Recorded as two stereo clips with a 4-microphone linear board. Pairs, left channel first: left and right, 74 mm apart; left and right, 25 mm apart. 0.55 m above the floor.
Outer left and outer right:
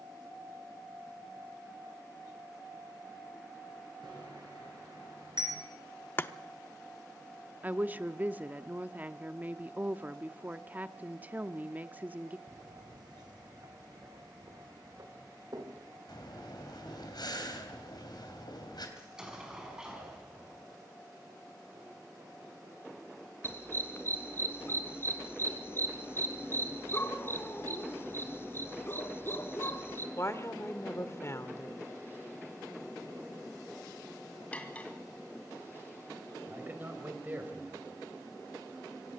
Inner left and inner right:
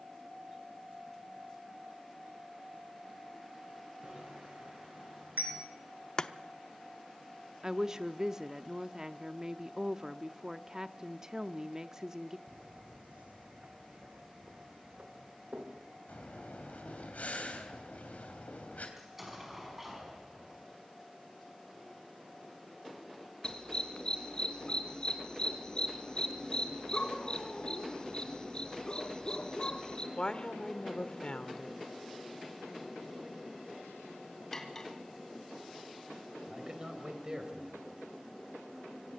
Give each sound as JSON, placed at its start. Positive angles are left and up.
{"t": 4.0, "sound": "a bicycle bell", "side_deg": -80, "distance_m": 7.5}
{"t": 6.2, "sound": "chopping", "side_deg": 30, "distance_m": 0.7}
{"t": 7.6, "sound": "a woman speaking", "side_deg": -25, "distance_m": 0.6}
{"t": 12.5, "sound": "footsteps", "side_deg": -60, "distance_m": 1.5}
{"t": 16.1, "sound": "breathing", "side_deg": 70, "distance_m": 3.5}
{"t": 19.0, "sound": "an explosion", "side_deg": -10, "distance_m": 4.5}
{"t": 23.4, "sound": "a dog barking", "side_deg": 35, "distance_m": 1.5}
{"t": 30.2, "sound": "a woman speaking", "side_deg": 40, "distance_m": 1.4}
{"t": 34.5, "sound": "cutlery clinking", "side_deg": 20, "distance_m": 2.5}
{"t": 36.5, "sound": "a man speaking", "side_deg": -25, "distance_m": 3.5}